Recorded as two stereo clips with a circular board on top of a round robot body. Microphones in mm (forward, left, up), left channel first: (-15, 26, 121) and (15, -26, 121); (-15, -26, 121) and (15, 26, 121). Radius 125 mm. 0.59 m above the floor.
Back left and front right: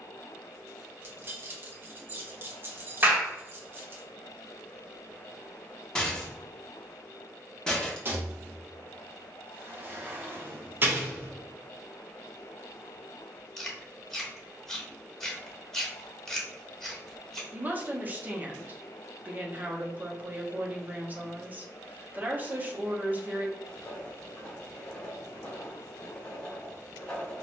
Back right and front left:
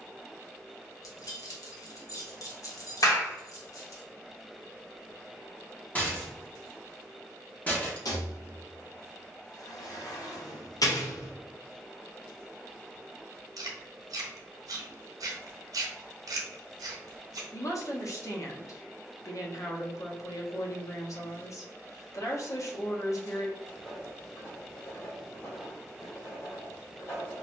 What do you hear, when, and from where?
1.0 s keys jangling: 110° right, 1.3 m
3.0 s a clap: 120° right, 1.5 m
6.0 s a rattle: 170° right, 1.4 m
8.1 s a rattle: 115° right, 1.0 m
13.6 s chewing: 40° left, 0.8 m
17.5 s a woman speaking: 115° right, 1.1 m
23.6 s writing: 175° right, 1.5 m